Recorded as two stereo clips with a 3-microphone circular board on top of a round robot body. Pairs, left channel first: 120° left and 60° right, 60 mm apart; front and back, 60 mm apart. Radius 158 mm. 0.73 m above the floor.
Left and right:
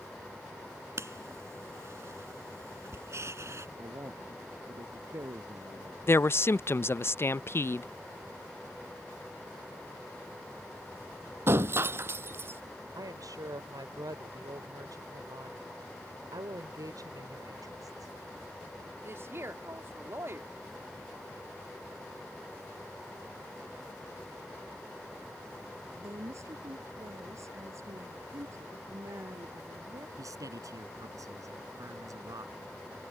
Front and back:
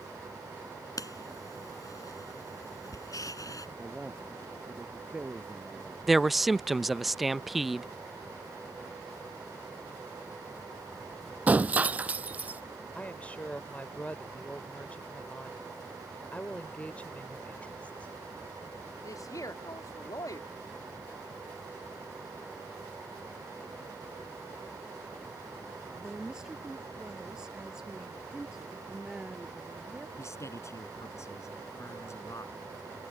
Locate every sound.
1.0 s writing: 20° right
3.8 s a man speaking: 105° right
6.1 s a man speaking: 95° left
11.5 s breaking glass: 110° right
12.9 s a woman speaking: 65° right
19.0 s a woman speaking: 15° right
26.0 s a woman speaking: 100° right
30.2 s a man speaking: 35° right